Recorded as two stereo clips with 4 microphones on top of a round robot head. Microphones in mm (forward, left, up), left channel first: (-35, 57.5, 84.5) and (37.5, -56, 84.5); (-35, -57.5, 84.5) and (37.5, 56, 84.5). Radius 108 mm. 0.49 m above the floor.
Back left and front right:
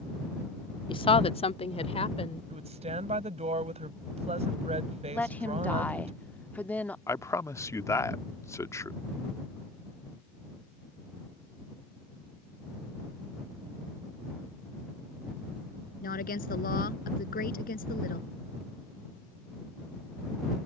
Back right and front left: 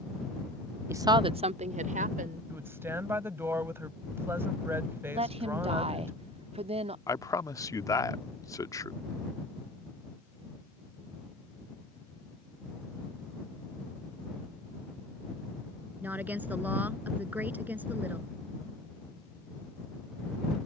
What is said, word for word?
We saw that something had happened. She would stand by the door with her pleasant red face Let him drawn die, up. For then... I promise you that, said Shrew. Not against the law, of the great against the little.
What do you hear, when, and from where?
0.9 s a woman speaking: 120° left; by 2.4 s 75° left
2.5 s a woman speaking: 15° right
5.1 s a woman speaking: 45° left
7.1 s a man speaking: straight behind
16.0 s a woman speaking: 135° left